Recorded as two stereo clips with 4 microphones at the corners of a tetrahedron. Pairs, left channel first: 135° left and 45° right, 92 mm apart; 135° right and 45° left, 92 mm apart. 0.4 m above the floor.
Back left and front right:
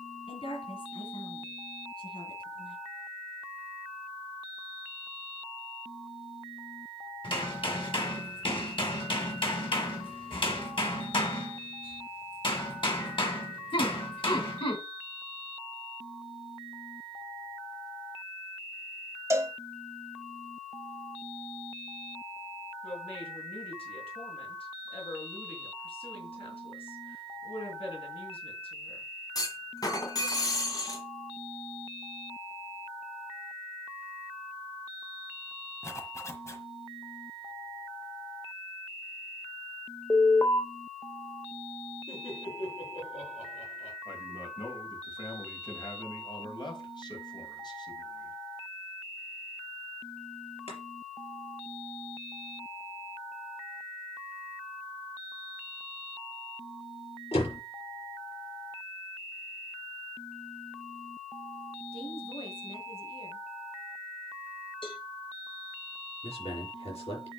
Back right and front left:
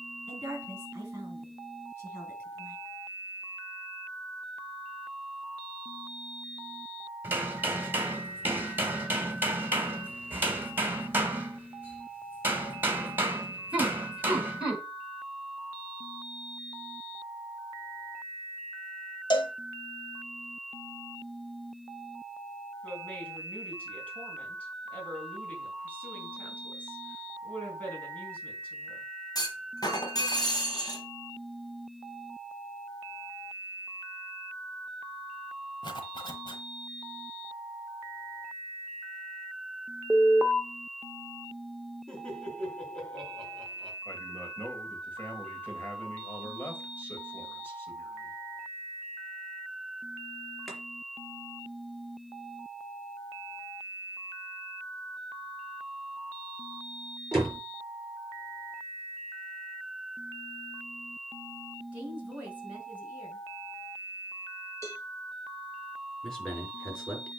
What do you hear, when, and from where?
0.3 s a woman speaking: 115° left, 5 m
7.2 s hammering: 115° left, 1.9 m
13.7 s laughter: 125° left, 3.5 m
19.3 s a cowbell: 105° right, 0.9 m
22.8 s a woman speaking: 150° left, 4 m
29.4 s a clunk: straight behind, 2.5 m
35.8 s a zipper: 170° right, 1.5 m
40.1 s an alarm: 105° left, 0.8 m
42.1 s laughter: 140° left, 5 m
44.0 s a man speaking: 160° left, 2.5 m
50.7 s chopping: 135° left, 4 m
57.3 s a door slam: 135° left, 5.5 m
61.9 s a woman speaking: 120° left, 4 m
64.8 s a cowbell: 165° left, 2 m
66.2 s a man speaking: 135° left, 5 m